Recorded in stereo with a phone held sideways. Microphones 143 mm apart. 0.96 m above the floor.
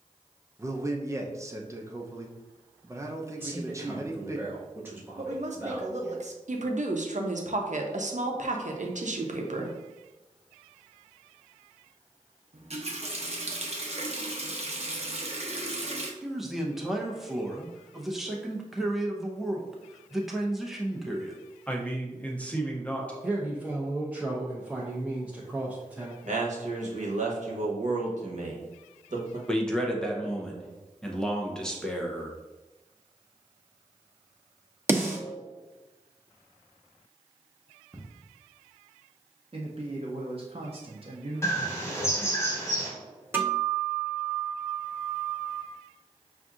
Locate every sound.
0.6 s a man speaking: 20° right (ahead or behind), 0.6 m
3.4 s a man speaking: 15° right (ahead or behind), 1.2 m
5.2 s a woman speaking: 55° right (ahead or behind), 0.6 m
6.5 s a woman speaking: 60° right (ahead or behind), 0.6 m
12.5 s a running tap: 50° right (ahead or behind), 0.7 m
16.2 s a man speaking: centre (ahead or behind), 0.7 m
21.7 s a man speaking: 10° left (ahead or behind), 0.8 m
23.2 s a man speaking: 10° right (ahead or behind), 0.6 m
26.2 s a man speaking: 60° right (ahead or behind), 1.0 m
29.5 s a man speaking: 5° left (ahead or behind), 0.7 m
34.9 s a snare drum: 15° right (ahead or behind), 0.8 m
37.9 s ticking: 20° right (ahead or behind), 1.0 m
39.5 s a man speaking: 45° right (ahead or behind), 0.6 m
41.4 s a bird: 20° left (ahead or behind), 1.0 m
43.3 s a guitar: 15° right (ahead or behind), 1.0 m